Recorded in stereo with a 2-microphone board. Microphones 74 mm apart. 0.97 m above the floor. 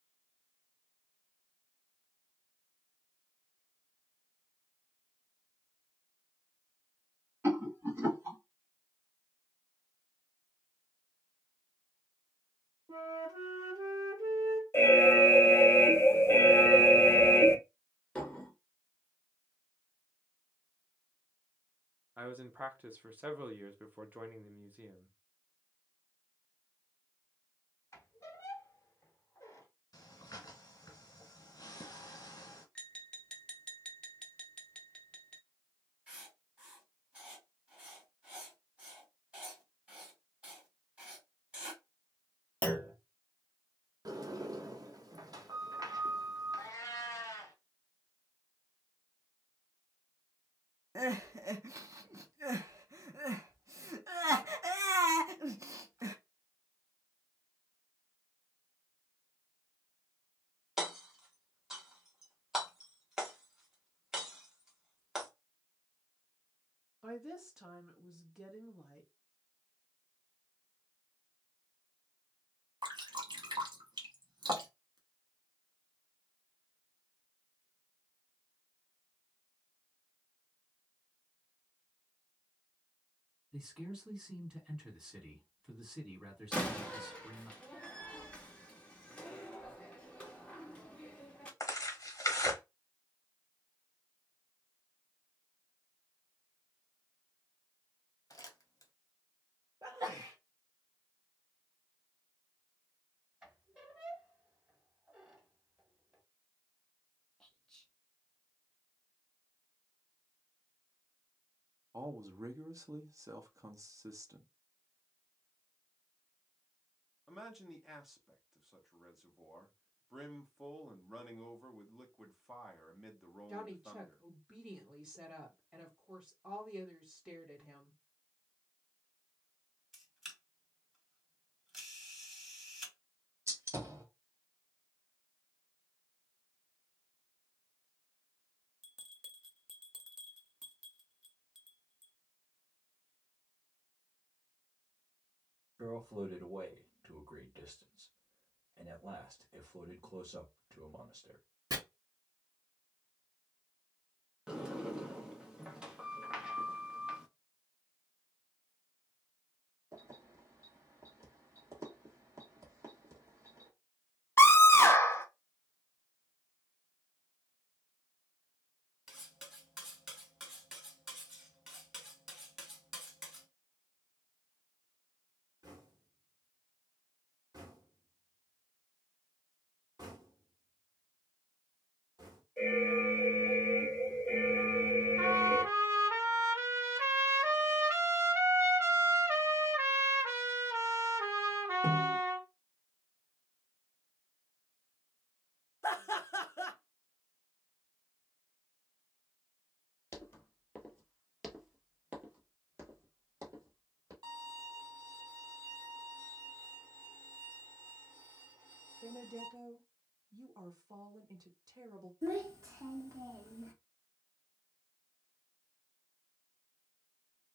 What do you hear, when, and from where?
7.4 s a rattle: 35° right (ahead or behind), 1.4 m
12.9 s a flute: 55° right (ahead or behind), 1.2 m
14.7 s an alarm: 35° left (ahead or behind), 0.6 m
18.1 s dishes clattering: 10° left (ahead or behind), 1.1 m
22.2 s a man speaking: 20° right (ahead or behind), 0.6 m
27.9 s a squeak: 40° left (ahead or behind), 1.0 m
29.9 s breathing: 55° left (ahead or behind), 1.3 m
32.8 s tapping: 10° left (ahead or behind), 0.6 m
36.1 s writing: 20° right (ahead or behind), 1.8 m
42.6 s a clunk: 20° left (ahead or behind), 0.8 m
44.0 s a sliding door: 60° right (ahead or behind), 0.7 m
46.6 s a cat meowing: 45° left (ahead or behind), 1.3 m
51.0 s crying: 45° right (ahead or behind), 0.6 m
60.8 s hammering: 5° right (ahead or behind), 1.2 m
67.0 s a woman speaking: 10° right (ahead or behind), 0.8 m
72.8 s dripping: 85° right, 1.2 m
83.5 s a man speaking: 10° right (ahead or behind), 2.0 m
86.5 s a door slam: 15° left (ahead or behind), 1.0 m
91.6 s tearing paper: 45° left (ahead or behind), 1.0 m
98.3 s crumpling: 50° left (ahead or behind), 1.1 m
99.8 s a sneeze: 55° right (ahead or behind), 1.1 m
103.4 s a squeak: 15° right (ahead or behind), 1.9 m
107.4 s whispering: 10° left (ahead or behind), 0.9 m
111.9 s a man speaking: 45° right (ahead or behind), 0.8 m
117.3 s a man speaking: 5° right (ahead or behind), 1.0 m
123.5 s a woman speaking: 15° right (ahead or behind), 1.9 m
129.9 s a camera shutter: 5° right (ahead or behind), 1.7 m
133.5 s a gunshot: 40° right (ahead or behind), 1.0 m
138.8 s a bell: 5° right (ahead or behind), 0.8 m
145.8 s a man speaking: 50° right (ahead or behind), 1.2 m
151.7 s chopping: 60° right (ahead or behind), 2.0 m
154.5 s a sliding door: 10° right (ahead or behind), 0.7 m
159.9 s keys jangling: 45° right (ahead or behind), 1.4 m
164.4 s a scream: 35° left (ahead or behind), 0.7 m
169.1 s cutlery clinking: 5° right (ahead or behind), 1.9 m
175.6 s knocking: 60° right (ahead or behind), 1.2 m
182.6 s an alarm: 15° left (ahead or behind), 0.9 m
185.2 s a trumpet: 40° right (ahead or behind), 0.7 m
191.8 s a snare drum: 30° right (ahead or behind), 1.7 m
195.8 s laughter: 40° left (ahead or behind), 0.6 m
200.1 s footsteps: 35° left (ahead or behind), 1.1 m; by 204.1 s 50° right (ahead or behind), 1.8 m
204.2 s a violin: 60° right (ahead or behind), 1.7 m
209.0 s a woman speaking: 60° right (ahead or behind), 1.2 m
212.2 s a child speaking: 45° right (ahead or behind), 1.4 m